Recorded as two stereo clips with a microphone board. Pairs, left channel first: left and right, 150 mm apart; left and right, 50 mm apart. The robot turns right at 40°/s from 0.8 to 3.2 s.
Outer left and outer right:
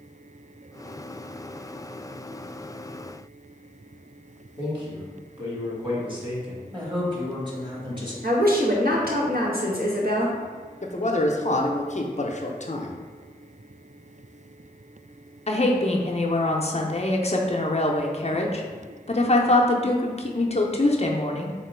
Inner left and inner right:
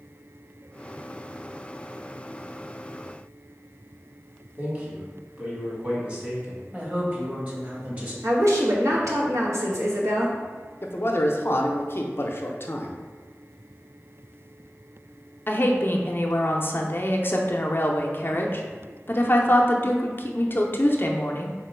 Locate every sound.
4.6 s a man speaking: 30° right (ahead or behind), 1.7 m
6.7 s a woman speaking: 30° right (ahead or behind), 1.4 m
8.2 s a woman speaking: 75° right (ahead or behind), 1.1 m
10.8 s a man speaking: 50° left (ahead or behind), 0.5 m
15.5 s a woman speaking: 45° left (ahead or behind), 0.5 m